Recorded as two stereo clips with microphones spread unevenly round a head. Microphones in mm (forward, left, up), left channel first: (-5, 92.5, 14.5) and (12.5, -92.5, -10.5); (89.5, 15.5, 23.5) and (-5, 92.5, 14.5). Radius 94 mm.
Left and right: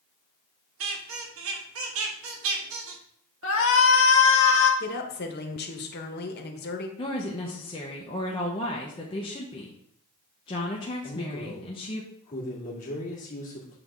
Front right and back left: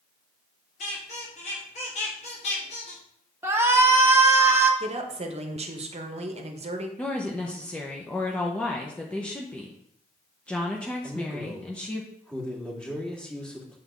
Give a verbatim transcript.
Get up, said Ling Chu sternly and exerting. Nor is it necessary, or at all wise, that they should be. John attracts Mary, and she... who the luxurious use of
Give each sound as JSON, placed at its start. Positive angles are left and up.
{"t": 0.8, "sound": "a squeak", "azimuth_deg": -95, "distance_m": 1.0}
{"t": 3.4, "sound": "a shout", "azimuth_deg": 75, "distance_m": 1.0}
{"t": 4.8, "sound": "a woman speaking", "azimuth_deg": 130, "distance_m": 1.0}
{"t": 7.0, "sound": "a woman speaking", "azimuth_deg": 40, "distance_m": 0.9}
{"t": 11.0, "sound": "a man speaking", "azimuth_deg": 45, "distance_m": 2.0}